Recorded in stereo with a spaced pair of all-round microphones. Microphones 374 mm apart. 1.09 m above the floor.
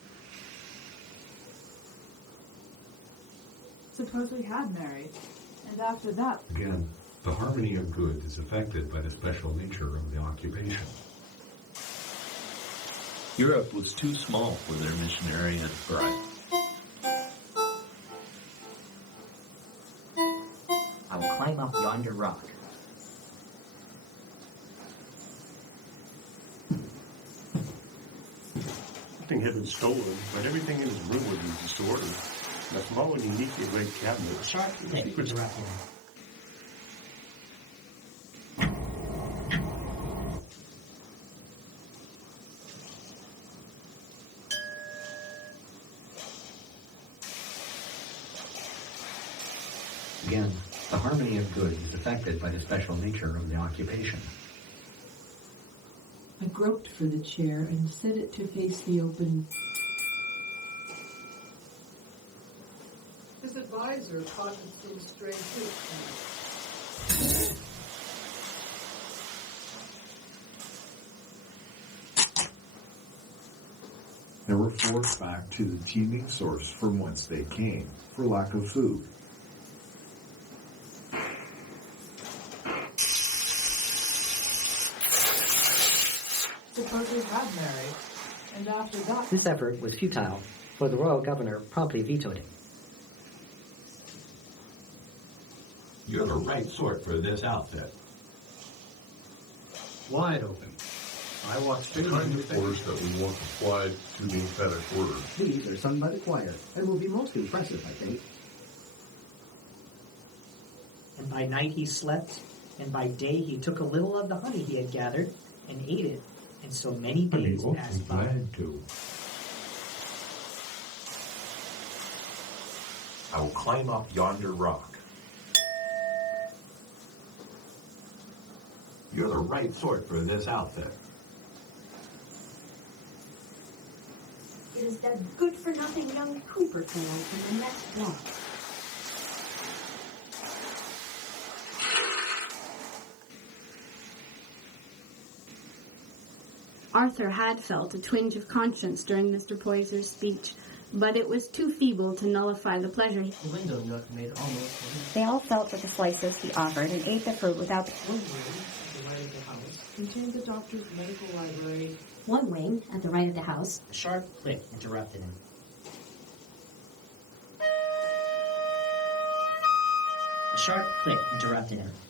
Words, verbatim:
Suppose we had married, and after that... Again, the harmony of good is affected by the special nature of the occupation. Europe was too small for their missionary enterprise. I will climb up yonder rock. Nothing had been stolen, but everything in his room was in disorder. A small and uniquely great cabinet. A sharp secret raffle. Again, the harmony of good is affected by the special nature of the occupation. I groped for the chair and set it to face the open. His advisor caught him some stray food. They were forced back to the teeming source from whence they came, for lack of food. Suppose we had married, and after that... This effort was futile, for the royal governor promptly vetoed it. You're the right sort for this outfit. Wide open. I watched the kind of orders that we want applied to the emphatic order. These are sung by the choir, and will be most impressive, I think. And by night he slept, and by day he took a little of the honey he had gathered, and ate it, and so many days passed by. To. I will climb up yonder rock. You're the right sort for this outfit. It is that good-for-nothing young Cooper fellow from the next block. Arthur had felt a twinge of conscience during Mister Poyser's speech, but it was too feeble to nullify the pleasure. The window nook made almost... They all felt for the slices he offered and ate the fruit without... One wing at the right of the house contained the doctor's medical library. One wing at the right of the house... A sharp click interrupted him. A sharp click interrupted him.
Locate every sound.
3.9 s a woman speaking: 55° left (ahead or behind), 1.9 m; by 6.4 s 65° left (ahead or behind), 0.5 m
6.5 s a man speaking: 55° left (ahead or behind), 2.5 m
13.4 s a man speaking: 50° left (ahead or behind), 0.7 m
16.0 s a ringtone: 30° left (ahead or behind), 0.7 m
21.1 s a man speaking: 55° right (ahead or behind), 0.6 m
26.7 s footsteps: 40° left (ahead or behind), 2 m; by 28.8 s 30° left (ahead or behind), 1.3 m
29.2 s a man speaking: 85° right, 0.6 m
34.4 s a man speaking: 55° right (ahead or behind), 1.2 m
38.6 s ticking: 65° right (ahead or behind), 0.9 m
44.5 s a clink: 75° right (ahead or behind), 1.6 m
50.2 s a man speaking: 65° right (ahead or behind), 1.3 m
56.4 s a woman speaking: 25° right (ahead or behind), 1.5 m
59.5 s a bell: 65° left (ahead or behind), 1.6 m
63.4 s a woman speaking: 40° right (ahead or behind), 1.8 m
67.0 s a zipper: 40° right (ahead or behind), 1.1 m
72.2 s tearing paper: 70° left (ahead or behind), 0.6 m
74.5 s a man speaking: 5° right (ahead or behind), 1.1 m
81.1 s a gunshot: 40° left (ahead or behind), 1.5 m
83.0 s frying: 20° right (ahead or behind), 0.8 m
85.0 s tearing paper: 50° left (ahead or behind), 1.5 m
86.7 s a woman speaking: 50° left (ahead or behind), 1.5 m
89.3 s a man speaking: 5° left (ahead or behind), 0.8 m
96.1 s a man speaking: 75° left (ahead or behind), 2.5 m
100.1 s a man speaking: 45° right (ahead or behind), 1.0 m
101.9 s a man speaking: 45° left (ahead or behind), 1.6 m
105.4 s a man speaking: 55° left (ahead or behind), 0.6 m
111.2 s a man speaking: 40° left (ahead or behind), 0.9 m
117.3 s a man speaking: 60° left (ahead or behind), 1.0 m
123.3 s a man speaking: 35° right (ahead or behind), 1.5 m
125.5 s a clink: 40° right (ahead or behind), 0.8 m
129.1 s a man speaking: 75° left (ahead or behind), 1.9 m
134.7 s a woman speaking: 55° right (ahead or behind), 1.8 m
141.7 s crushing: 65° left (ahead or behind), 2.5 m
146.9 s a woman speaking: 35° right (ahead or behind), 0.6 m
153.4 s a man speaking: 80° right, 2.0 m
155.2 s a woman speaking: 5° left (ahead or behind), 0.6 m
158.0 s a woman speaking: 50° left (ahead or behind), 1.5 m
162.3 s a woman speaking: 50° left (ahead or behind), 0.9 m
163.9 s a man speaking: 60° left (ahead or behind), 1.4 m
167.6 s a flute: 35° left (ahead or behind), 0.5 m
170.5 s a man speaking: 35° right (ahead or behind), 1.1 m